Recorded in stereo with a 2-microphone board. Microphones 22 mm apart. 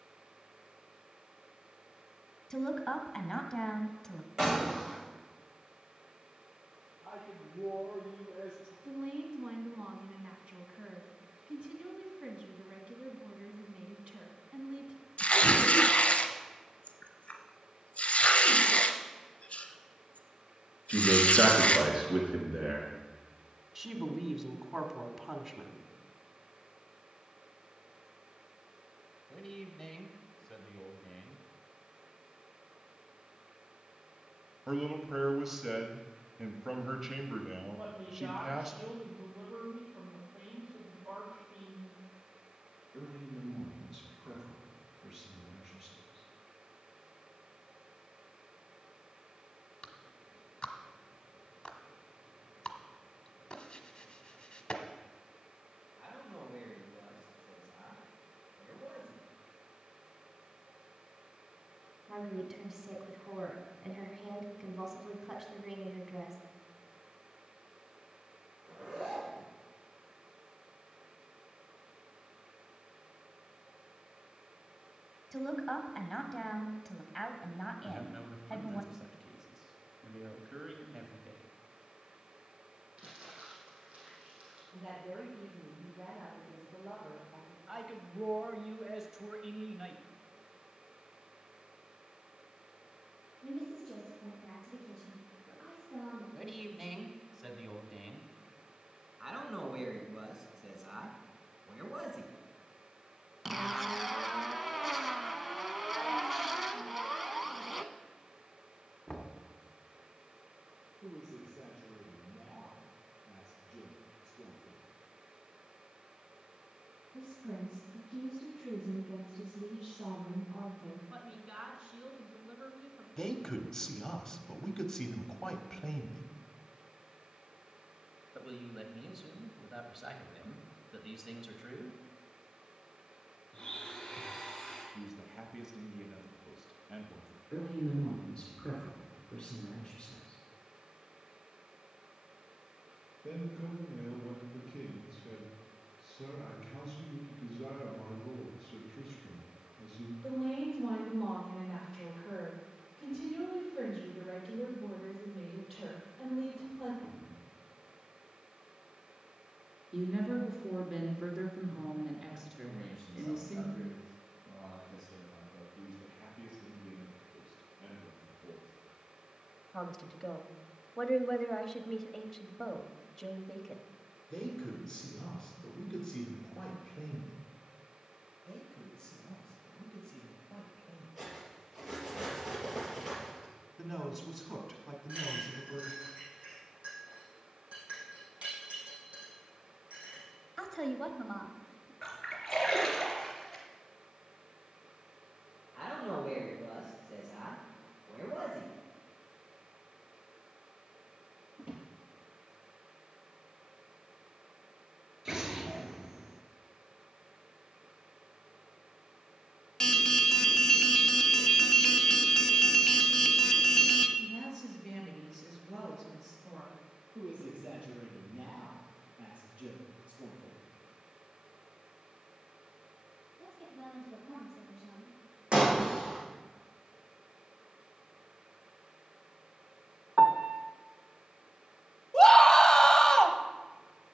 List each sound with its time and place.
2.5 s a woman speaking: 25° left (ahead or behind), 1.2 m
4.4 s breaking glass: 35° right (ahead or behind), 7 m
7.0 s a man speaking: 50° right (ahead or behind), 5.5 m
8.8 s a woman speaking: 55° right (ahead or behind), 2 m
15.2 s tearing paper: 80° left, 0.9 m
20.9 s a man speaking: 65° right (ahead or behind), 3 m
23.8 s a woman speaking: 20° right (ahead or behind), 1.4 m
29.3 s a man speaking: 10° left (ahead or behind), 1.3 m
34.7 s a man speaking: 15° right (ahead or behind), 0.9 m
37.8 s a woman speaking: 75° right (ahead or behind), 5.5 m
42.9 s a man speaking: 25° right (ahead or behind), 5 m
49.8 s a clap: 45° left (ahead or behind), 1.1 m
56.0 s a man speaking: 70° right (ahead or behind), 4 m
62.1 s a woman speaking: 20° right (ahead or behind), 1.8 m
68.7 s a zipper: 45° right (ahead or behind), 3.5 m
75.3 s a woman speaking: 5° left (ahead or behind), 1.5 m
77.8 s a man speaking: 20° right (ahead or behind), 1.3 m
83.0 s crumpling: 75° right (ahead or behind), 3.5 m
84.7 s a woman speaking: 25° right (ahead or behind), 5 m
87.7 s a man speaking: 20° right (ahead or behind), 0.9 m
93.4 s a woman speaking: 20° right (ahead or behind), 4 m
96.3 s a man speaking: 15° right (ahead or behind), 1.6 m
99.2 s a man speaking: 25° right (ahead or behind), 2.5 m
103.5 s a zipper: 10° right (ahead or behind), 0.7 m
109.1 s knocking: 30° left (ahead or behind), 1.5 m
111.0 s a man speaking: 15° right (ahead or behind), 4.5 m
117.1 s a woman speaking: 30° right (ahead or behind), 3 m
121.1 s a woman speaking: 55° right (ahead or behind), 2 m
123.2 s a man speaking: 25° left (ahead or behind), 1.1 m
128.3 s a man speaking: 20° right (ahead or behind), 1.0 m
133.5 s a blender: 35° left (ahead or behind), 4 m
134.9 s a man speaking: 25° right (ahead or behind), 0.9 m
137.5 s a man speaking: 20° left (ahead or behind), 2.5 m
143.2 s a man speaking: 20° right (ahead or behind), 4 m
150.2 s a woman speaking: 15° right (ahead or behind), 6.5 m
157.0 s a cupboard door: 15° right (ahead or behind), 6.5 m
159.9 s a woman speaking: 45° right (ahead or behind), 2.5 m
162.7 s a man speaking: 10° right (ahead or behind), 2 m
165.8 s a man speaking: 45° right (ahead or behind), 6 m
169.7 s a woman speaking: 10° left (ahead or behind), 0.9 m
174.3 s a man speaking: 15° left (ahead or behind), 4.5 m
178.4 s a man speaking: 25° left (ahead or behind), 4.5 m
181.2 s cutlery clinking: 15° right (ahead or behind), 4 m
183.8 s a man speaking: 20° right (ahead or behind), 1.6 m
185.1 s a clink: 65° right (ahead or behind), 5.5 m
190.6 s a woman speaking: 10° left (ahead or behind), 1.0 m
192.0 s a splash: 10° left (ahead or behind), 3 m
195.7 s a man speaking: 25° right (ahead or behind), 6.5 m
201.6 s a drawer: 70° right (ahead or behind), 2.5 m
205.2 s an explosion: 25° right (ahead or behind), 1.0 m
209.8 s an alarm: 20° left (ahead or behind), 0.8 m
214.2 s a woman speaking: 10° right (ahead or behind), 3.5 m
217.2 s a man speaking: 70° right (ahead or behind), 5 m
223.4 s a woman speaking: 15° right (ahead or behind), 5 m
225.5 s breaking glass: 55° right (ahead or behind), 4 m
230.2 s a piano: 75° right (ahead or behind), 0.8 m
232.1 s a scream: 30° left (ahead or behind), 1.1 m